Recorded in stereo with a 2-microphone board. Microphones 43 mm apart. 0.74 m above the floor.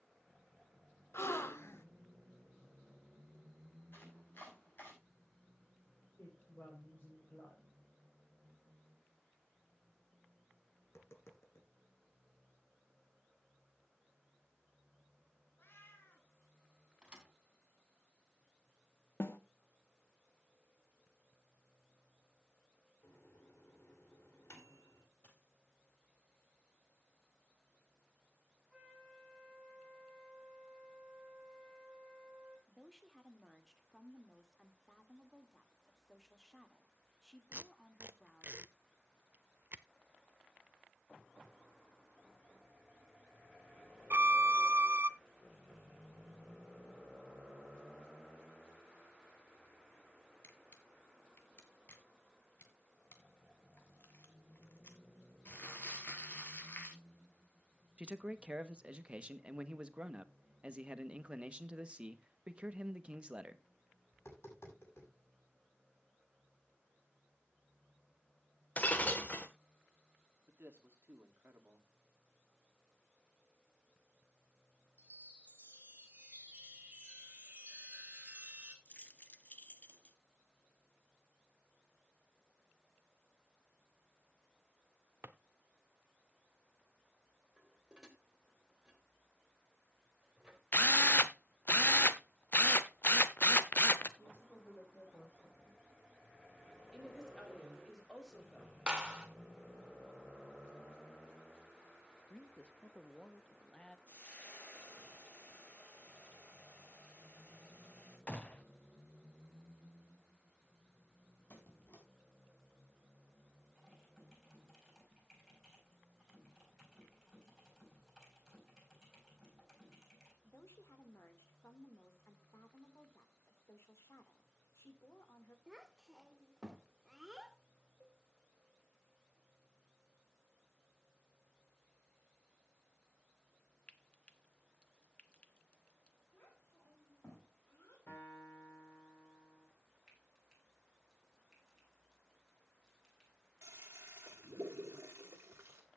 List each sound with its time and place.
1.1 s a gasp: 70° left (ahead or behind), 0.8 m
3.9 s chopping: 45° left (ahead or behind), 6 m
6.2 s a woman speaking: 45° left (ahead or behind), 3.5 m
10.8 s tapping: 75° left (ahead or behind), 2.5 m
15.6 s a cat meowing: 60° left (ahead or behind), 2.5 m
17.0 s a thud: 20° right (ahead or behind), 2.5 m
19.2 s a snare drum: 60° left (ahead or behind), 1.0 m
23.0 s a microwave: 75° left (ahead or behind), 2.5 m
25.2 s a dropped coin: 35° left (ahead or behind), 9 m
28.7 s a flute: centre (ahead or behind), 7 m
32.7 s a woman speaking: 5° left (ahead or behind), 1.7 m
37.5 s tape being pulled: 45° right (ahead or behind), 0.5 m
44.1 s a violin: 50° right (ahead or behind), 0.5 m
50.4 s a camera shutter: 50° left (ahead or behind), 2 m
55.5 s crumpling: 45° left (ahead or behind), 4.5 m
58.0 s a man speaking: 25° right (ahead or behind), 0.8 m
64.1 s tapping: 70° left (ahead or behind), 6 m
68.8 s breaking glass: 40° left (ahead or behind), 1.3 m
70.5 s a man speaking: 55° right (ahead or behind), 1.7 m
75.0 s a chime: 40° right (ahead or behind), 2.5 m
78.8 s keys jangling: 35° left (ahead or behind), 0.8 m
85.2 s a drawer: 55° right (ahead or behind), 0.9 m
87.6 s dishes clattering: 15° right (ahead or behind), 2.5 m
90.7 s a drill: 50° left (ahead or behind), 0.7 m
94.2 s a woman speaking: 50° left (ahead or behind), 4.5 m
96.9 s a woman speaking: 15° left (ahead or behind), 4.5 m
98.9 s a clap: 20° right (ahead or behind), 2 m
102.3 s a man speaking: 25° left (ahead or behind), 0.8 m
104.1 s frying: 35° left (ahead or behind), 9.5 m
108.3 s a gunshot: 30° left (ahead or behind), 1.0 m
111.5 s a squeak: 45° left (ahead or behind), 4.5 m
113.8 s typing on a keyboard: 5° left (ahead or behind), 8.5 m
120.4 s a woman speaking: 65° left (ahead or behind), 1.8 m
125.7 s a child speaking: 10° right (ahead or behind), 1.4 m
128.0 s a cowbell: 30° left (ahead or behind), 2 m
133.9 s frying: 25° left (ahead or behind), 0.8 m
136.3 s a child speaking: 55° left (ahead or behind), 3.5 m
138.1 s a guitar: 55° left (ahead or behind), 7 m
140.1 s frying: 5° right (ahead or behind), 5.5 m
143.6 s a toilet flushing: 70° right (ahead or behind), 2.0 m